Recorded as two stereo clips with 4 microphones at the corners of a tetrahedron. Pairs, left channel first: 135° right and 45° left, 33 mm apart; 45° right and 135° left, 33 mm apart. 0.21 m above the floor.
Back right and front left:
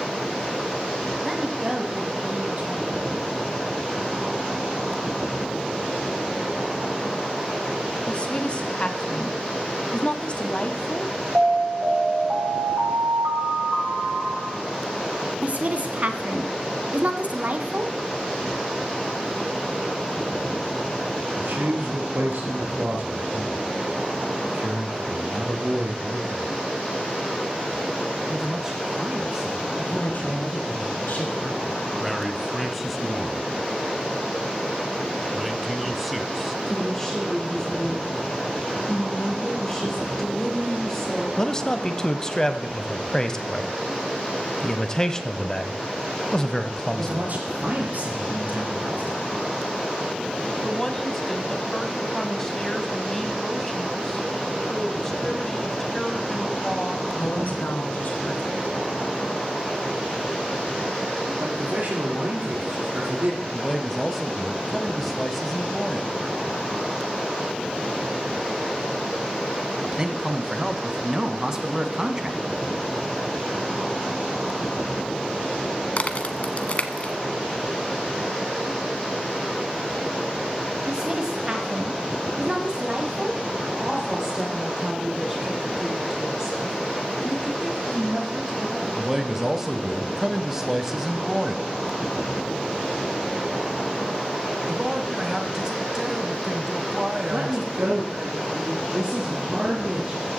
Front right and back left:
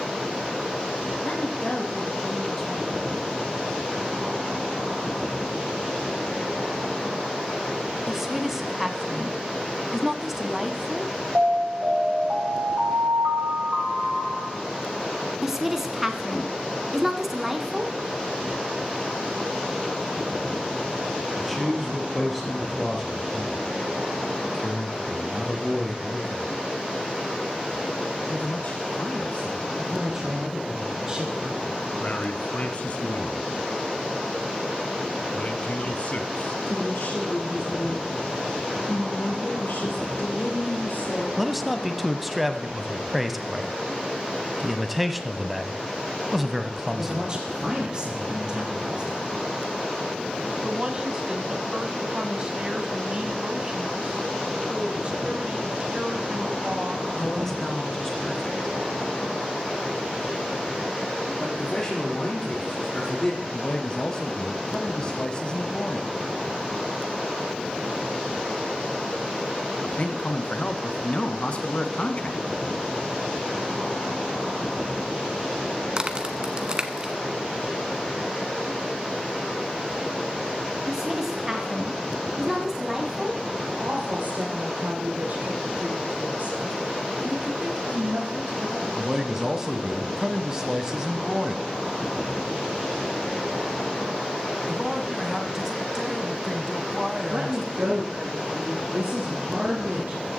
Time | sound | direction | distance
1.2 | a woman speaking | 30° right | 1.9 m
8.1 | a woman speaking | 150° right | 1.2 m
11.3 | an alarm | 95° left | 5.5 m
15.4 | a woman speaking | 60° left | 1.7 m
21.4 | a man speaking | 50° left | 3.5 m
28.3 | a man speaking | 25° right | 1.6 m
29.8 | a man speaking | 155° right | 5.5 m
32.0 | a man speaking | 35° right | 1.4 m
36.7 | a woman speaking | 55° right | 4.5 m
41.4 | a man speaking | 150° right | 1.1 m
46.9 | a man speaking | 75° left | 5.5 m
50.6 | a woman speaking | 160° left | 1.8 m
57.1 | a woman speaking | 120° right | 3 m
61.4 | a man speaking | 30° left | 6.5 m
63.5 | a man speaking | 40° right | 1.3 m
69.8 | a man speaking | 10° right | 1.4 m
76.0 | a crack | 170° right | 1.1 m
80.9 | a woman speaking | 75° left | 1.7 m
83.8 | a woman speaking | 125° left | 6.5 m
89.0 | a man speaking | 105° left | 1.6 m
94.7 | a man speaking | 85° left | 1.4 m
97.3 | a woman speaking | 90° left | 9 m
98.9 | a woman speaking | 110° left | 4 m